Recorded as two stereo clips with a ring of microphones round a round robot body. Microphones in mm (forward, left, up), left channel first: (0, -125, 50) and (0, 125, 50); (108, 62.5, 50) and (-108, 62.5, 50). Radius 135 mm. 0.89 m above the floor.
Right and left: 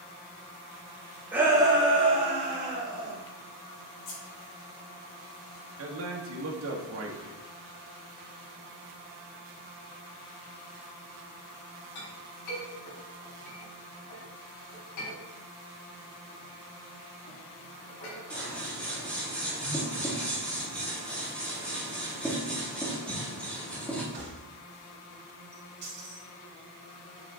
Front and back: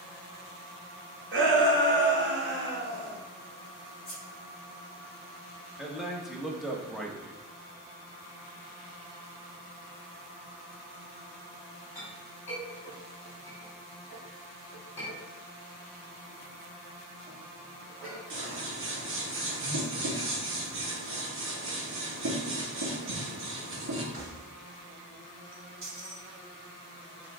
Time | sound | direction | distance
1.3 | a shout | 175° left | 1.8 m
4.0 | scissors | 90° right | 3 m
5.8 | a man speaking | 90° left | 1.4 m
11.9 | a clink | 80° right | 3.5 m
18.3 | scissors | 175° right | 2 m
24.1 | keys jangling | 135° left | 3 m